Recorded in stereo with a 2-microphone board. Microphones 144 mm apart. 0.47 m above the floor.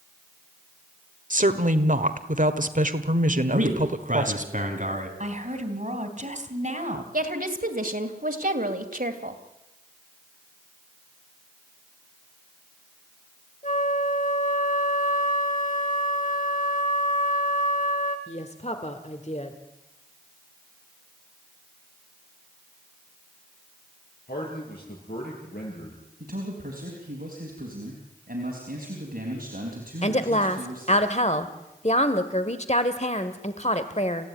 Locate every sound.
1.3 s a woman speaking: 60° right (ahead or behind), 1.5 m
3.5 s a man speaking: 55° right (ahead or behind), 3.5 m
5.2 s a woman speaking: 55° right (ahead or behind), 2.5 m
7.1 s a woman speaking: 65° right (ahead or behind), 2.5 m
13.6 s a flute: 55° left (ahead or behind), 2.5 m
18.3 s a woman speaking: 45° left (ahead or behind), 1.8 m
24.3 s a man speaking: 80° left, 9 m
26.2 s a man speaking: 70° right (ahead or behind), 3.5 m
30.0 s a woman speaking: 45° left (ahead or behind), 1.4 m